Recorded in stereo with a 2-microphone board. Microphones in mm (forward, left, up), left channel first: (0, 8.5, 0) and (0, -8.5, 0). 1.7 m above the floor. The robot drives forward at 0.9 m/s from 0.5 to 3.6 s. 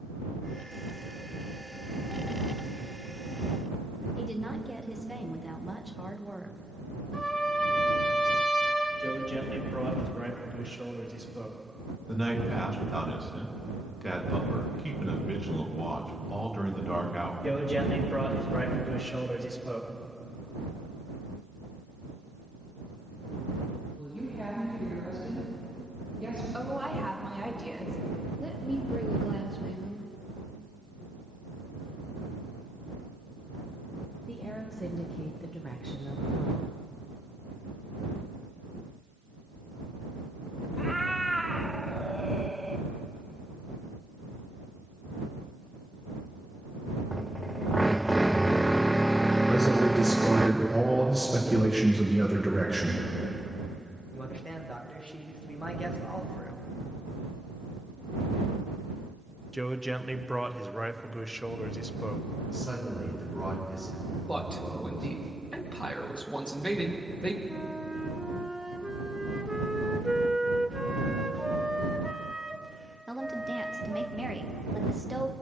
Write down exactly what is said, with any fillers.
He did not get his fame without much hard work. Joe gently brought his rifle to his shoulder as he spoke. The night passed without incident, Tad Butler keeping a vigilant watch all during the dark hour. Joe gently brought his rifle to his shoulder as he spoke. Will you have me to be arrested? Yes. Oh, I have my ideas. Let me bring a glass, ma'am. The arrows indicate the direction of the home. Discarded all his speculations in the other direction. You understand, Doctor? She used to be my guest all through. Joe gently brought his rifle to his shoulder as he spoke. Suddenly, the broad hissed. But when the Empire was once invaded, they... Tell them to dance, to make merry, let the stove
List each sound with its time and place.
4.2 s a woman speaking: 5° right (ahead or behind), 1.7 m
7.1 s a trumpet: 80° left, 3 m
9.0 s a man speaking: 70° right (ahead or behind), 3 m
12.1 s a man speaking: 25° right (ahead or behind), 2.5 m
17.4 s a man speaking: 30° left (ahead or behind), 4.5 m
24.0 s a woman speaking: 75° right (ahead or behind), 9 m
26.5 s a woman speaking: 10° right (ahead or behind), 3.5 m
28.4 s a woman speaking: 25° right (ahead or behind), 1.1 m
34.3 s a woman speaking: 70° left (ahead or behind), 1.1 m
40.8 s a cat meowing: 10° left (ahead or behind), 0.9 m
47.1 s a drill: 5° right (ahead or behind), 0.9 m
49.5 s a man speaking: 65° right (ahead or behind), 1.9 m
54.1 s a man speaking: 85° left, 1.9 m
59.5 s a man speaking: 25° left (ahead or behind), 1.1 m
62.5 s a man speaking: 45° right (ahead or behind), 6 m
64.3 s a man speaking: 80° left, 2.5 m
67.5 s a flute: 40° right (ahead or behind), 1.2 m
73.1 s a woman speaking: centre (ahead or behind), 1.4 m